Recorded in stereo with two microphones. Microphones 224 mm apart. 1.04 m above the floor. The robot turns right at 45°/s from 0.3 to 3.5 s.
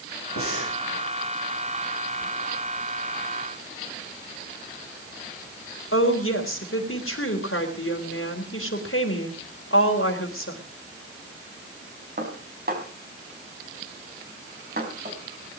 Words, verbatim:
Oh, yes, if it be true, cried the young man, he shall pay me all I have suffered.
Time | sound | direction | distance
0.4 | breathing | 75° left (ahead or behind) | 8 m
5.9 | a woman speaking | 60° left (ahead or behind) | 3.5 m
12.2 | dishes clattering | 45° right (ahead or behind) | 4.5 m